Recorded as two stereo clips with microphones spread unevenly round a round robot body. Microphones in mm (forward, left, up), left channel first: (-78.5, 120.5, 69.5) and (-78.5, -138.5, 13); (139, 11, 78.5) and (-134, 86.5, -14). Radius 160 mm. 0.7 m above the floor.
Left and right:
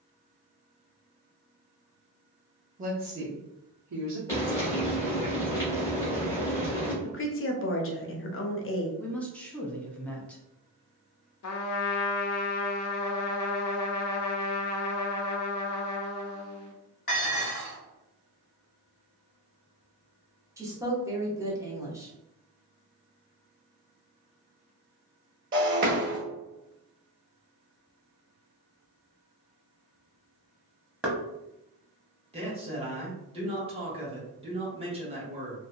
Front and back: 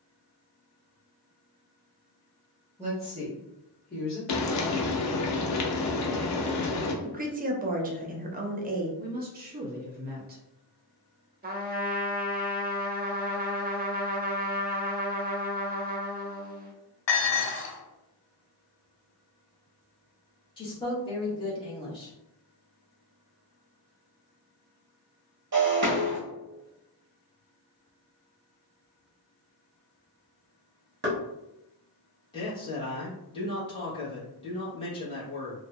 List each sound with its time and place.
2.8 s a woman speaking: 130° right, 0.7 m; by 4.2 s 80° right, 1.4 m
4.3 s frying: 10° left, 0.6 m
7.0 s a woman speaking: 135° left, 0.7 m
9.0 s a woman speaking: 175° right, 0.9 m
11.4 s a trumpet: 120° left, 0.6 m
17.1 s dishes clattering: 25° left, 1.1 m
20.6 s a woman speaking: 110° right, 0.9 m
25.5 s breaking glass: 135° right, 1.1 m
31.0 s knocking: 170° right, 0.9 m
32.3 s a man speaking: 105° right, 1.3 m